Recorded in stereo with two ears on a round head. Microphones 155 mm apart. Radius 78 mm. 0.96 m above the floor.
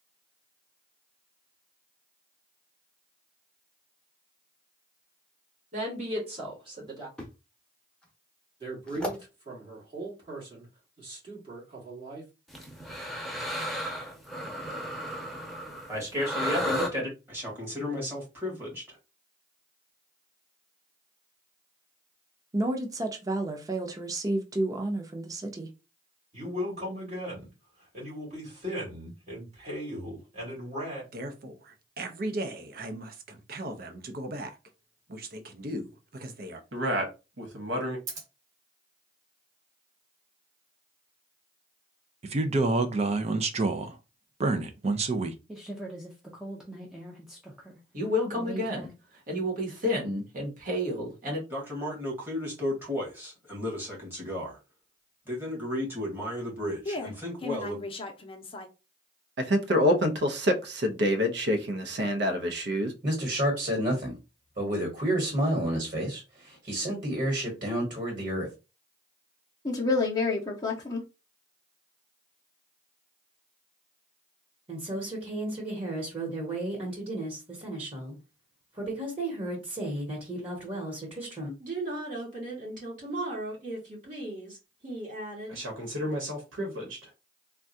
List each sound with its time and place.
5.7 s a woman speaking: 45° right (ahead or behind), 1.9 m; by 7.1 s 25° right (ahead or behind), 2 m
7.2 s a thud: 5° left (ahead or behind), 0.8 m
8.6 s a man speaking: 30° right (ahead or behind), 2 m
12.5 s breathing: centre (ahead or behind), 0.6 m
15.9 s a man speaking: 15° right (ahead or behind), 2.0 m
17.3 s a man speaking: 10° right (ahead or behind), 1.9 m
22.5 s a woman speaking: 20° right (ahead or behind), 0.6 m
26.3 s a man speaking: 40° right (ahead or behind), 2.5 m
31.1 s a woman speaking: 55° right (ahead or behind), 0.7 m
36.7 s a man speaking: 80° right, 1.3 m
38.1 s scissors: 40° right (ahead or behind), 1.3 m
42.2 s a man speaking: 35° right (ahead or behind), 0.5 m
45.5 s a woman speaking: centre (ahead or behind), 0.6 m
47.9 s a man speaking: 50° right (ahead or behind), 1.5 m
51.5 s a man speaking: 10° right (ahead or behind), 1.8 m
56.9 s a woman speaking: 30° left (ahead or behind), 0.6 m
59.4 s a man speaking: 65° right (ahead or behind), 0.7 m
63.0 s a man speaking: 45° right (ahead or behind), 1.2 m
69.7 s a woman speaking: 20° left (ahead or behind), 0.7 m
74.7 s a woman speaking: 35° right (ahead or behind), 1.1 m
81.6 s a woman speaking: 45° right (ahead or behind), 2.5 m
85.5 s a man speaking: 85° right, 1.1 m